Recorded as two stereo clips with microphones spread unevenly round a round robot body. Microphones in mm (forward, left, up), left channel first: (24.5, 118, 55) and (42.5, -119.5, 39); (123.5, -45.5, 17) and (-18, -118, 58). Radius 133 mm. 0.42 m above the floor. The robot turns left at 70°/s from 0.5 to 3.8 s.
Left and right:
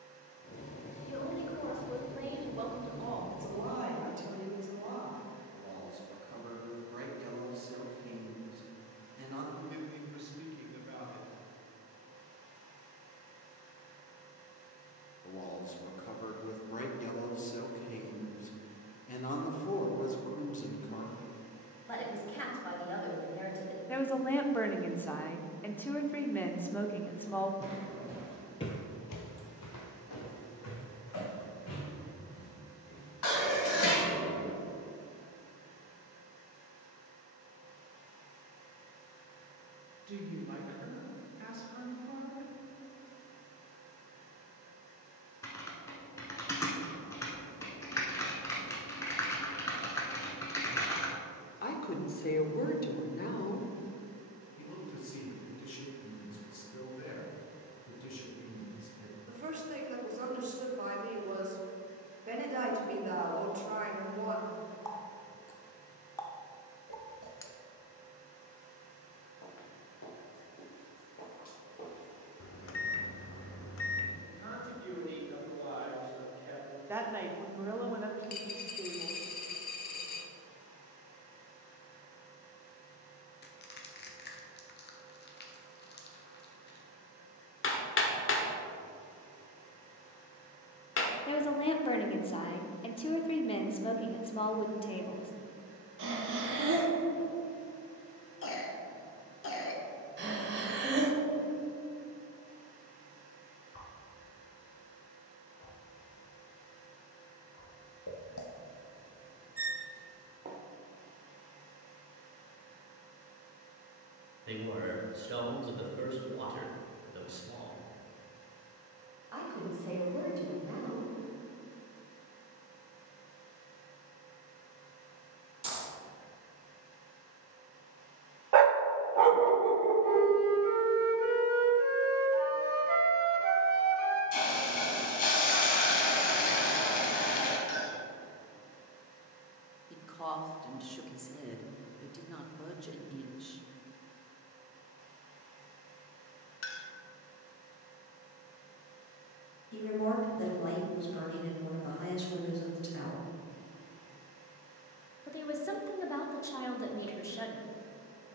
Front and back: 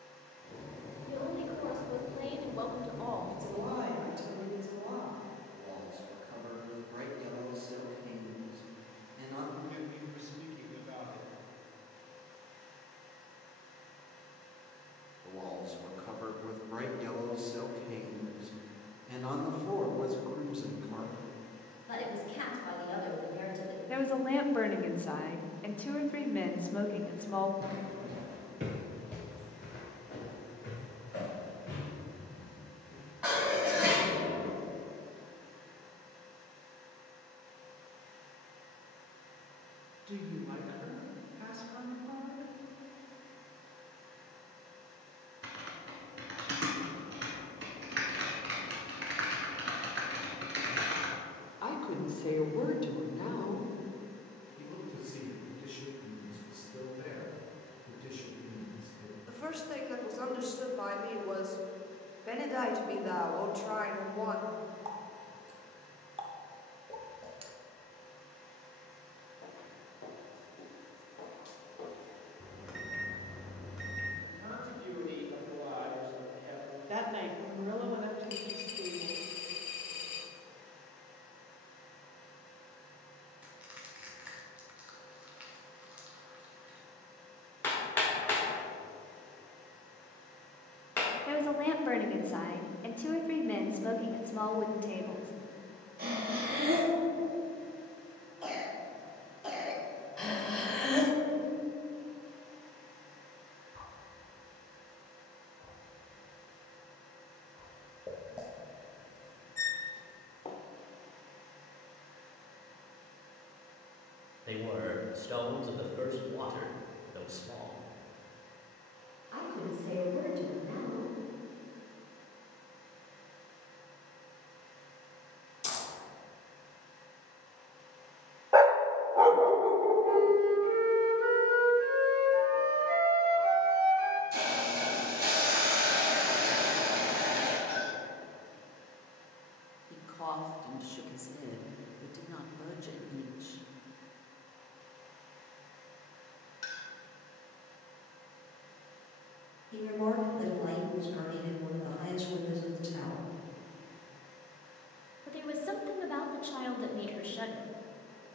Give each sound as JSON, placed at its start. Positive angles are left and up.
{"t": 1.1, "sound": "a woman speaking", "azimuth_deg": 80, "distance_m": 1.4}
{"t": 3.3, "sound": "a woman speaking", "azimuth_deg": -105, "distance_m": 2.0}
{"t": 5.5, "sound": "a man speaking", "azimuth_deg": -130, "distance_m": 1.9}
{"t": 9.5, "sound": "a man speaking", "azimuth_deg": -105, "distance_m": 1.8}
{"t": 15.2, "sound": "a man speaking", "azimuth_deg": 95, "distance_m": 1.1}
{"t": 21.9, "sound": "a woman speaking", "azimuth_deg": 10, "distance_m": 3.0}
{"t": 23.9, "sound": "a woman speaking", "azimuth_deg": 15, "distance_m": 0.8}
{"t": 27.6, "sound": "footsteps", "azimuth_deg": -150, "distance_m": 1.4}
{"t": 33.2, "sound": "dishes clattering", "azimuth_deg": 120, "distance_m": 2.5}
{"t": 40.1, "sound": "a woman speaking", "azimuth_deg": -95, "distance_m": 1.4}
{"t": 45.4, "sound": "typing on a keyboard", "azimuth_deg": 175, "distance_m": 0.9}
{"t": 51.6, "sound": "a woman speaking", "azimuth_deg": 55, "distance_m": 1.1}
{"t": 54.6, "sound": "a man speaking", "azimuth_deg": 85, "distance_m": 2.5}
{"t": 59.3, "sound": "a woman speaking", "azimuth_deg": -45, "distance_m": 1.7}
{"t": 64.8, "sound": "a running tap", "azimuth_deg": 165, "distance_m": 0.7}
{"t": 66.9, "sound": "footsteps", "azimuth_deg": 105, "distance_m": 2.5}
{"t": 72.4, "sound": "a microwave", "azimuth_deg": 105, "distance_m": 0.9}
{"t": 74.2, "sound": "a man speaking", "azimuth_deg": -125, "distance_m": 2.5}
{"t": 76.9, "sound": "a woman speaking", "azimuth_deg": -145, "distance_m": 0.9}
{"t": 78.2, "sound": "a dropped coin", "azimuth_deg": 45, "distance_m": 1.2}
{"t": 83.4, "sound": "crushing", "azimuth_deg": 110, "distance_m": 1.2}
{"t": 87.6, "sound": "hammering", "azimuth_deg": 90, "distance_m": 1.2}
{"t": 91.3, "sound": "a woman speaking", "azimuth_deg": 50, "distance_m": 0.9}
{"t": 96.0, "sound": "breathing", "azimuth_deg": -130, "distance_m": 2.0}
{"t": 98.4, "sound": "a cough", "azimuth_deg": 110, "distance_m": 1.4}
{"t": 100.2, "sound": "breathing", "azimuth_deg": -50, "distance_m": 1.9}
{"t": 103.7, "sound": "a whoosh", "azimuth_deg": 145, "distance_m": 3.0}
{"t": 108.1, "sound": "footsteps", "azimuth_deg": 135, "distance_m": 1.5}
{"t": 109.6, "sound": "a squeak", "azimuth_deg": -10, "distance_m": 0.8}
{"t": 114.5, "sound": "a man speaking", "azimuth_deg": -75, "distance_m": 2.0}
{"t": 119.3, "sound": "a woman speaking", "azimuth_deg": -160, "distance_m": 2.5}
{"t": 125.6, "sound": "a dropped coin", "azimuth_deg": -20, "distance_m": 2.0}
{"t": 128.5, "sound": "a dog barking", "azimuth_deg": -85, "distance_m": 0.6}
{"t": 130.0, "sound": "a flute", "azimuth_deg": -135, "distance_m": 1.4}
{"t": 134.3, "sound": "a hiss", "azimuth_deg": 155, "distance_m": 0.7}
{"t": 137.7, "sound": "a clink", "azimuth_deg": 135, "distance_m": 1.9}
{"t": 139.9, "sound": "a woman speaking", "azimuth_deg": 0, "distance_m": 1.0}
{"t": 146.6, "sound": "a clink", "azimuth_deg": 80, "distance_m": 0.8}
{"t": 149.7, "sound": "a woman speaking", "azimuth_deg": 50, "distance_m": 3.0}
{"t": 155.3, "sound": "a woman speaking", "azimuth_deg": 25, "distance_m": 1.2}